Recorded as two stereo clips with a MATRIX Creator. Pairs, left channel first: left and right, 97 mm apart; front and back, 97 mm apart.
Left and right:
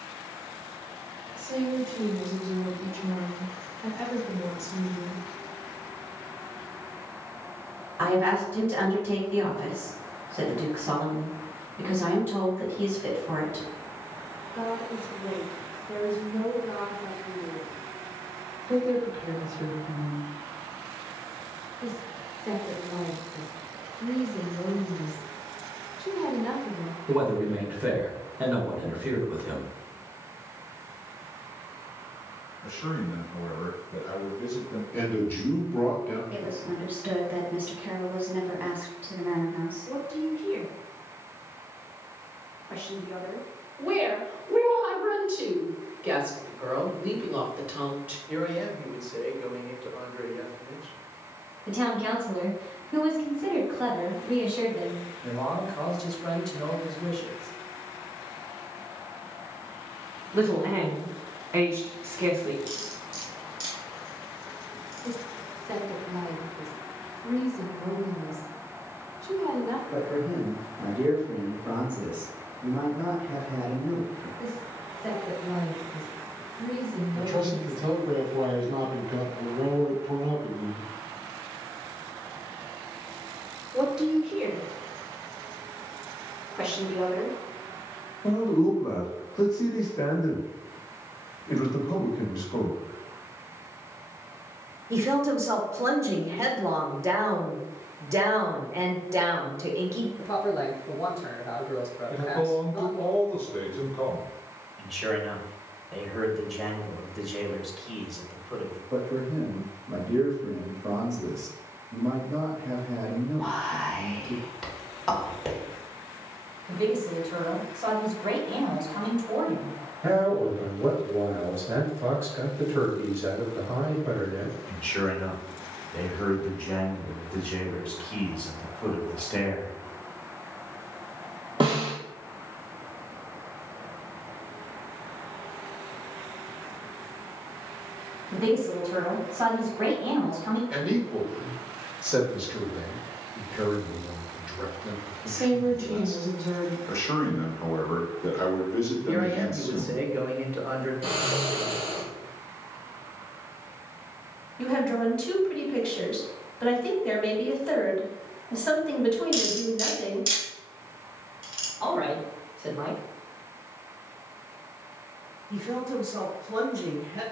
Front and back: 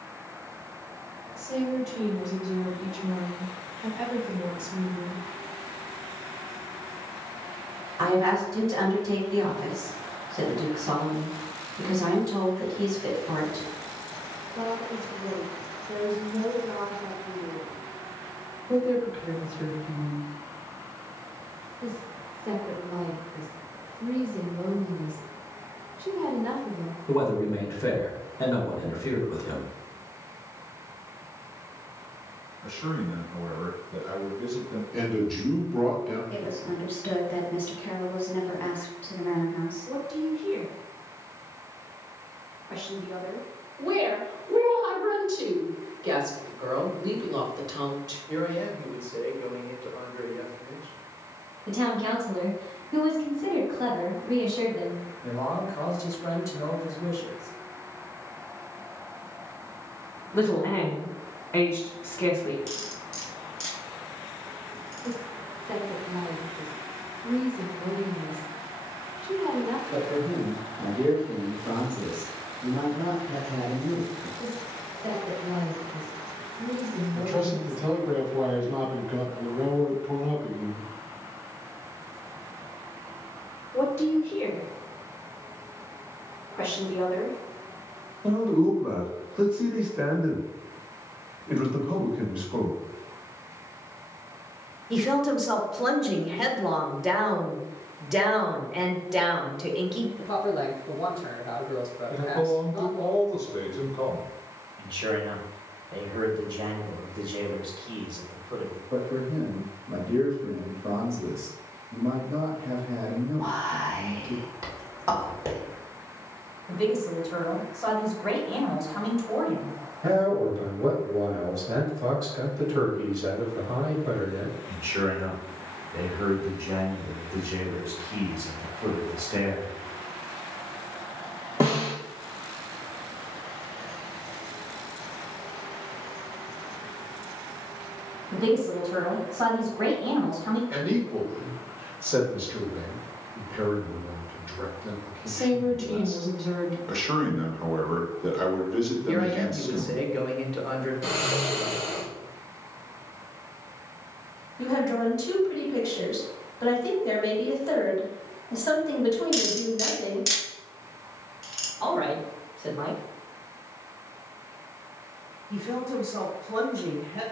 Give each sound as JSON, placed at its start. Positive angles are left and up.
{"t": 1.4, "sound": "a woman speaking", "azimuth_deg": -95, "distance_m": 1.7}
{"t": 8.0, "sound": "a woman speaking", "azimuth_deg": -150, "distance_m": 2.0}
{"t": 14.5, "sound": "a woman speaking", "azimuth_deg": 155, "distance_m": 1.0}
{"t": 18.7, "sound": "a woman speaking", "azimuth_deg": -110, "distance_m": 1.7}
{"t": 21.8, "sound": "a woman speaking", "azimuth_deg": -170, "distance_m": 1.0}
{"t": 27.1, "sound": "a man speaking", "azimuth_deg": -30, "distance_m": 1.1}
{"t": 32.6, "sound": "a man speaking", "azimuth_deg": 90, "distance_m": 1.5}
{"t": 34.9, "sound": "a man speaking", "azimuth_deg": 85, "distance_m": 1.2}
{"t": 36.3, "sound": "a woman speaking", "azimuth_deg": -45, "distance_m": 1.4}
{"t": 39.9, "sound": "a woman speaking", "azimuth_deg": 90, "distance_m": 1.3}
{"t": 43.8, "sound": "a woman speaking", "azimuth_deg": -155, "distance_m": 1.4}
{"t": 48.3, "sound": "a man speaking", "azimuth_deg": 0, "distance_m": 1.1}
{"t": 51.7, "sound": "a woman speaking", "azimuth_deg": -160, "distance_m": 1.8}
{"t": 55.2, "sound": "a man speaking", "azimuth_deg": 10, "distance_m": 1.2}
{"t": 60.3, "sound": "a woman speaking", "azimuth_deg": -45, "distance_m": 1.1}
{"t": 62.7, "sound": "cutlery clinking", "azimuth_deg": -80, "distance_m": 1.2}
{"t": 65.0, "sound": "a woman speaking", "azimuth_deg": -115, "distance_m": 1.2}
{"t": 69.9, "sound": "a man speaking", "azimuth_deg": -135, "distance_m": 1.4}
{"t": 74.4, "sound": "a woman speaking", "azimuth_deg": 180, "distance_m": 1.6}
{"t": 77.1, "sound": "a man speaking", "azimuth_deg": -120, "distance_m": 2.0}
{"t": 83.7, "sound": "a woman speaking", "azimuth_deg": -15, "distance_m": 0.8}
{"t": 88.2, "sound": "a man speaking", "azimuth_deg": 105, "distance_m": 1.2}
{"t": 94.9, "sound": "a woman speaking", "azimuth_deg": -95, "distance_m": 0.9}
{"t": 100.2, "sound": "a man speaking", "azimuth_deg": 45, "distance_m": 1.3}
{"t": 102.1, "sound": "a man speaking", "azimuth_deg": 30, "distance_m": 1.3}
{"t": 104.8, "sound": "a man speaking", "azimuth_deg": 180, "distance_m": 1.2}
{"t": 108.9, "sound": "a man speaking", "azimuth_deg": -135, "distance_m": 1.2}
{"t": 113.3, "sound": "whispering", "azimuth_deg": 180, "distance_m": 1.1}
{"t": 116.7, "sound": "a woman speaking", "azimuth_deg": -95, "distance_m": 1.9}
{"t": 120.0, "sound": "a man speaking", "azimuth_deg": -140, "distance_m": 2.0}
{"t": 124.7, "sound": "a man speaking", "azimuth_deg": 160, "distance_m": 1.4}
{"t": 131.6, "sound": "a snare drum", "azimuth_deg": -120, "distance_m": 1.8}
{"t": 138.3, "sound": "a woman speaking", "azimuth_deg": -140, "distance_m": 2.0}
{"t": 140.7, "sound": "a man speaking", "azimuth_deg": -155, "distance_m": 1.0}
{"t": 145.3, "sound": "a woman speaking", "azimuth_deg": -85, "distance_m": 1.2}
{"t": 146.9, "sound": "a man speaking", "azimuth_deg": 85, "distance_m": 0.9}
{"t": 149.1, "sound": "a man speaking", "azimuth_deg": -70, "distance_m": 0.9}
{"t": 151.0, "sound": "snoring", "azimuth_deg": -90, "distance_m": 1.6}
{"t": 154.6, "sound": "a woman speaking", "azimuth_deg": 15, "distance_m": 1.1}
{"t": 159.3, "sound": "cutlery clinking", "azimuth_deg": -90, "distance_m": 1.4}
{"t": 161.8, "sound": "a woman speaking", "azimuth_deg": -140, "distance_m": 1.4}
{"t": 165.5, "sound": "a woman speaking", "azimuth_deg": -125, "distance_m": 2.0}